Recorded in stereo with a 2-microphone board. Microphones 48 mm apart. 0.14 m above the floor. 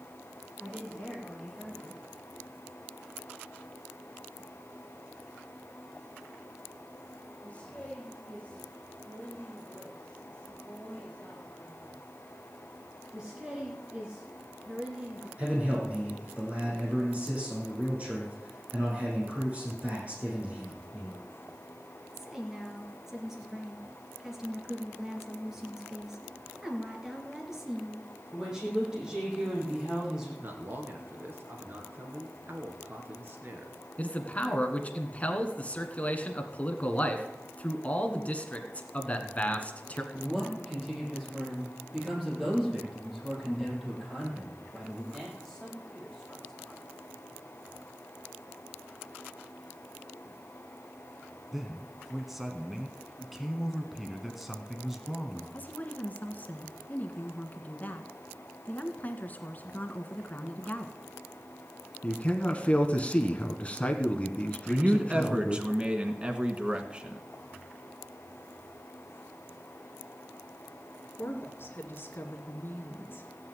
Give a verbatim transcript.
Heaven help me if the lad ever insists on the real truth and on having proofs and facts given to him. Say now, said Missus Vrain, casting an approving glance on Lucian's face, I'm right down glad to see you. When she looked at Jagu and beheld his... Not long after this, up an oncoming owl caught in the snare. It is the power which impels the circulation of political life through all the districts of that vast territory. What, continued Miss Vernon, becomes of those victims who are condemned to a convent rather than death? Then, quite suddenly, it came over Peter that something was wrong. As he would have himself said, any greenhorn could do that. The young planter's horse had gone over the ground at a gallop. You cannot fail to see how decidedly these renewed efforts were made in every direction. Warlocks had discovered the means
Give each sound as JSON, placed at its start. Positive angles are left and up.
{"t": 0.6, "sound": "a woman speaking", "side_deg": -5, "distance_m": 7.0}
{"t": 7.4, "sound": "a man speaking", "side_deg": 20, "distance_m": 4.5}
{"t": 13.1, "sound": "a man speaking", "side_deg": -20, "distance_m": 2.0}
{"t": 15.4, "sound": "a man speaking", "side_deg": -30, "distance_m": 8.0}
{"t": 22.1, "sound": "a woman speaking", "side_deg": -10, "distance_m": 2.5}
{"t": 28.3, "sound": "a woman speaking", "side_deg": -15, "distance_m": 6.0}
{"t": 30.4, "sound": "a man speaking", "side_deg": -50, "distance_m": 2.0}
{"t": 34.0, "sound": "a man speaking", "side_deg": 30, "distance_m": 1.6}
{"t": 40.1, "sound": "a man speaking", "side_deg": -5, "distance_m": 6.0}
{"t": 45.1, "sound": "a man speaking", "side_deg": 0, "distance_m": 7.5}
{"t": 51.5, "sound": "a man speaking", "side_deg": -5, "distance_m": 1.1}
{"t": 55.5, "sound": "a woman speaking", "side_deg": 35, "distance_m": 1.3}
{"t": 62.0, "sound": "a man speaking", "side_deg": 30, "distance_m": 1.3}
{"t": 64.7, "sound": "a man speaking", "side_deg": -20, "distance_m": 1.3}
{"t": 71.2, "sound": "a woman speaking", "side_deg": 50, "distance_m": 2.5}